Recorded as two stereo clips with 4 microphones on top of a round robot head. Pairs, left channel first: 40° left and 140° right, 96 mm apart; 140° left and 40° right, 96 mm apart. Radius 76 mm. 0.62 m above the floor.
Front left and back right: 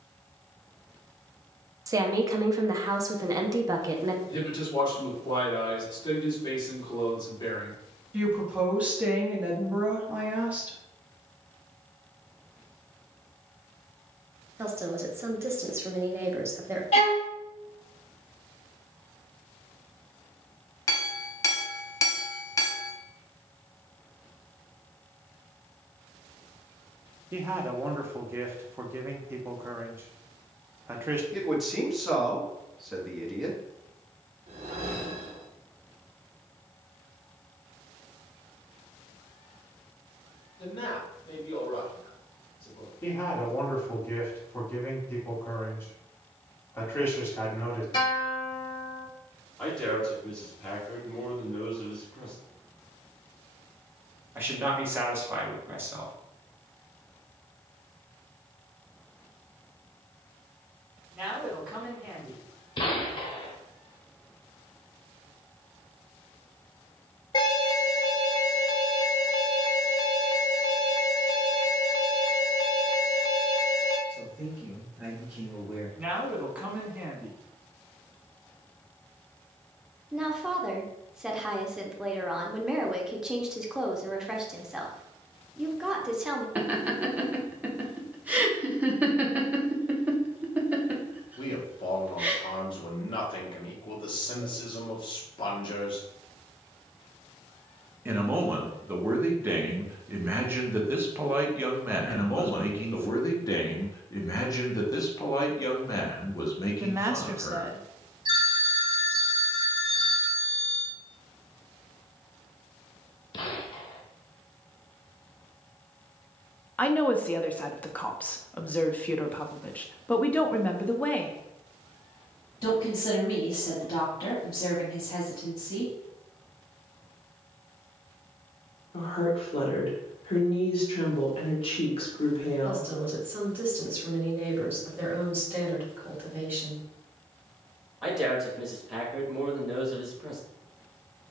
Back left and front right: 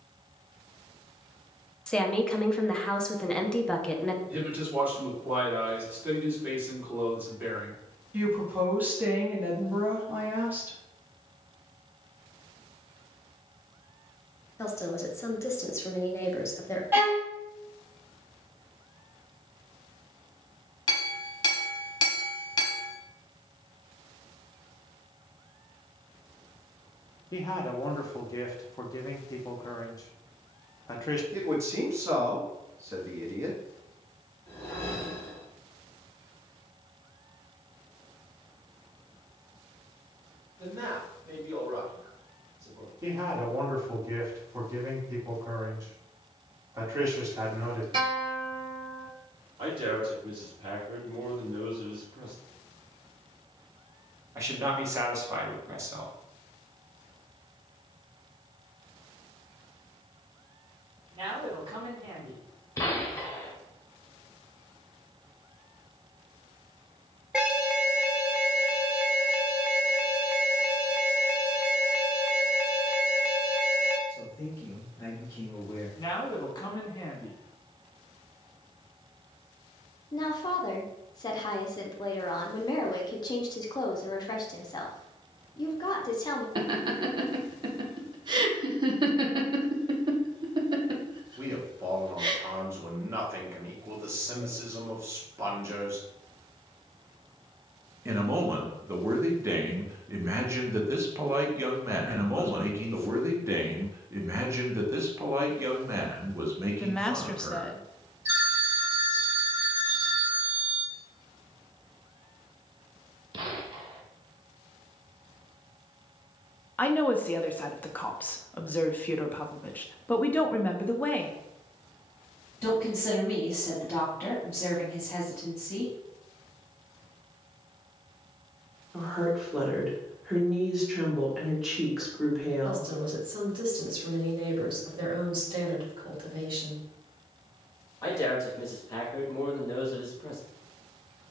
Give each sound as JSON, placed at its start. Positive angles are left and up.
{"t": 1.9, "sound": "a woman speaking", "azimuth_deg": -145, "distance_m": 0.6}
{"t": 4.3, "sound": "a man speaking", "azimuth_deg": 25, "distance_m": 1.5}
{"t": 8.1, "sound": "a woman speaking", "azimuth_deg": -85, "distance_m": 1.1}
{"t": 14.6, "sound": "a woman speaking", "azimuth_deg": 175, "distance_m": 0.8}
{"t": 16.9, "sound": "a violin", "azimuth_deg": 25, "distance_m": 0.7}
{"t": 20.9, "sound": "a clink", "azimuth_deg": 95, "distance_m": 0.8}
{"t": 27.3, "sound": "a man speaking", "azimuth_deg": 165, "distance_m": 0.7}
{"t": 31.3, "sound": "a man speaking", "azimuth_deg": -50, "distance_m": 1.1}
{"t": 34.5, "sound": "a whoosh", "azimuth_deg": -150, "distance_m": 1.4}
{"t": 40.6, "sound": "a man speaking", "azimuth_deg": 15, "distance_m": 1.8}
{"t": 43.0, "sound": "a man speaking", "azimuth_deg": -10, "distance_m": 1.5}
{"t": 47.9, "sound": "a guitar", "azimuth_deg": -5, "distance_m": 1.5}
{"t": 49.6, "sound": "a man speaking", "azimuth_deg": -35, "distance_m": 1.8}
{"t": 54.4, "sound": "a man speaking", "azimuth_deg": -85, "distance_m": 1.2}
{"t": 61.1, "sound": "a man speaking", "azimuth_deg": -60, "distance_m": 1.7}
{"t": 62.8, "sound": "a gunshot", "azimuth_deg": 75, "distance_m": 0.8}
{"t": 67.3, "sound": "an alarm", "azimuth_deg": 35, "distance_m": 0.7}
{"t": 74.1, "sound": "a man speaking", "azimuth_deg": 175, "distance_m": 1.0}
{"t": 76.0, "sound": "a man speaking", "azimuth_deg": 155, "distance_m": 1.3}
{"t": 80.1, "sound": "a woman speaking", "azimuth_deg": 140, "distance_m": 0.7}
{"t": 86.5, "sound": "laughter", "azimuth_deg": -65, "distance_m": 0.8}
{"t": 91.4, "sound": "a man speaking", "azimuth_deg": 15, "distance_m": 1.1}
{"t": 98.0, "sound": "a man speaking", "azimuth_deg": -85, "distance_m": 0.8}
{"t": 102.1, "sound": "a man speaking", "azimuth_deg": 10, "distance_m": 0.8}
{"t": 106.8, "sound": "a woman speaking", "azimuth_deg": -150, "distance_m": 0.6}
{"t": 108.2, "sound": "a phone ringing", "azimuth_deg": -105, "distance_m": 1.9}
{"t": 113.3, "sound": "a gunshot", "azimuth_deg": 0, "distance_m": 0.6}
{"t": 116.8, "sound": "a woman speaking", "azimuth_deg": 95, "distance_m": 0.5}
{"t": 122.6, "sound": "a woman speaking", "azimuth_deg": 75, "distance_m": 1.1}
{"t": 128.9, "sound": "a woman speaking", "azimuth_deg": 45, "distance_m": 1.1}
{"t": 132.6, "sound": "a woman speaking", "azimuth_deg": -70, "distance_m": 1.7}
{"t": 138.0, "sound": "a man speaking", "azimuth_deg": 140, "distance_m": 1.1}